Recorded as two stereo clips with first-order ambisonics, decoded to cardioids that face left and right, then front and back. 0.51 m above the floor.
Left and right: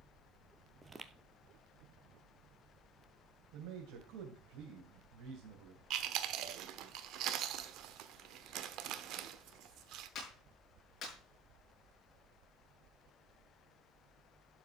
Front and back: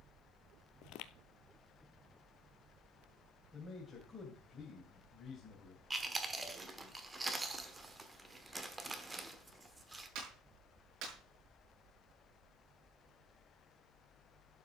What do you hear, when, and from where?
0.8 s footsteps: 15° right, 0.8 m
3.5 s a man speaking: 70° right, 2.5 m
5.9 s chewing: 105° right, 1.2 m
10.2 s a clap: 145° left, 6.5 m